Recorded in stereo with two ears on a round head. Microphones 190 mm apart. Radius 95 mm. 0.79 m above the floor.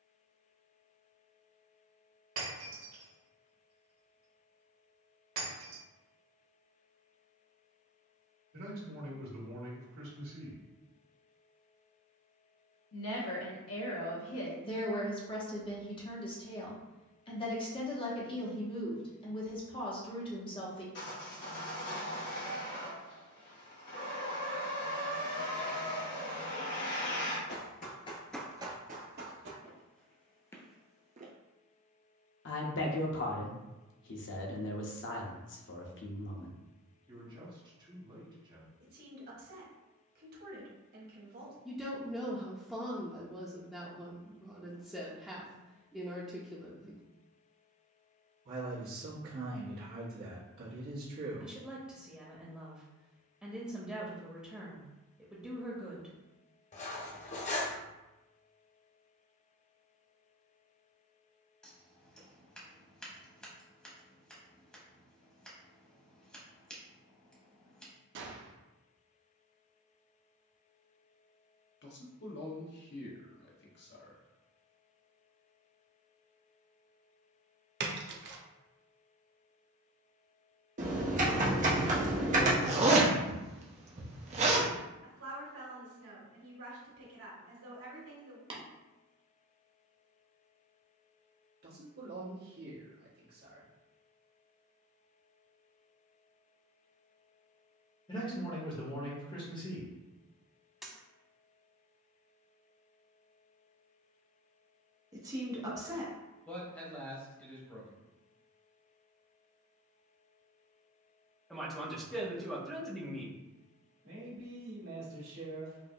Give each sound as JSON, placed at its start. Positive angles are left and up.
{"t": 2.4, "sound": "breaking glass", "side_deg": -40, "distance_m": 1.4}
{"t": 8.5, "sound": "a man speaking", "side_deg": -70, "distance_m": 1.8}
{"t": 12.9, "sound": "a woman speaking", "side_deg": 70, "distance_m": 1.4}
{"t": 14.6, "sound": "a woman speaking", "side_deg": 25, "distance_m": 1.2}
{"t": 20.9, "sound": "sawing", "side_deg": 55, "distance_m": 1.8}
{"t": 27.5, "sound": "running footsteps", "side_deg": 50, "distance_m": 1.2}
{"t": 29.6, "sound": "footsteps", "side_deg": 35, "distance_m": 1.9}
{"t": 32.5, "sound": "a man speaking", "side_deg": 55, "distance_m": 0.9}
{"t": 37.1, "sound": "a man speaking", "side_deg": -20, "distance_m": 1.4}
{"t": 38.8, "sound": "a woman speaking", "side_deg": -45, "distance_m": 1.4}
{"t": 41.6, "sound": "a woman speaking", "side_deg": 0, "distance_m": 0.6}
{"t": 48.5, "sound": "a man speaking", "side_deg": -45, "distance_m": 1.6}
{"t": 51.4, "sound": "a woman speaking", "side_deg": -5, "distance_m": 0.7}
{"t": 56.7, "sound": "cutlery clinking", "side_deg": 30, "distance_m": 0.6}
{"t": 61.6, "sound": "scissors", "side_deg": 5, "distance_m": 1.0}
{"t": 68.2, "sound": "a gunshot", "side_deg": -55, "distance_m": 0.6}
{"t": 71.8, "sound": "a man speaking", "side_deg": 55, "distance_m": 1.1}
{"t": 77.8, "sound": "a splash", "side_deg": -50, "distance_m": 0.7}
{"t": 80.8, "sound": "typing on a keyboard", "side_deg": -35, "distance_m": 0.9}
{"t": 82.6, "sound": "a zipper", "side_deg": -30, "distance_m": 0.8}
{"t": 85.0, "sound": "a woman speaking", "side_deg": -65, "distance_m": 1.9}
{"t": 88.5, "sound": "tapping", "side_deg": -25, "distance_m": 0.7}
{"t": 91.6, "sound": "a man speaking", "side_deg": -45, "distance_m": 1.8}
{"t": 98.1, "sound": "a man speaking", "side_deg": 20, "distance_m": 1.6}
{"t": 100.8, "sound": "a dropped coin", "side_deg": 0, "distance_m": 0.7}
{"t": 105.1, "sound": "a woman speaking", "side_deg": -15, "distance_m": 1.1}
{"t": 106.5, "sound": "a man speaking", "side_deg": 5, "distance_m": 1.0}
{"t": 111.5, "sound": "a man speaking", "side_deg": 0, "distance_m": 0.9}
{"t": 114.0, "sound": "a man speaking", "side_deg": -55, "distance_m": 2.0}